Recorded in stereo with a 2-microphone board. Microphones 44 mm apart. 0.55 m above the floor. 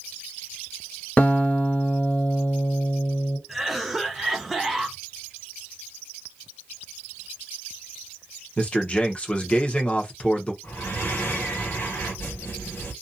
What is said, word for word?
Mister Jenks was gazing off toward the...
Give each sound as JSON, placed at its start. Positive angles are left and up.
{"t": 1.2, "sound": "a guitar", "side_deg": 35, "distance_m": 1.0}
{"t": 3.5, "sound": "a cough", "side_deg": -5, "distance_m": 0.7}
{"t": 8.6, "sound": "a man speaking", "side_deg": 30, "distance_m": 0.9}
{"t": 10.6, "sound": "breathing", "side_deg": 55, "distance_m": 1.4}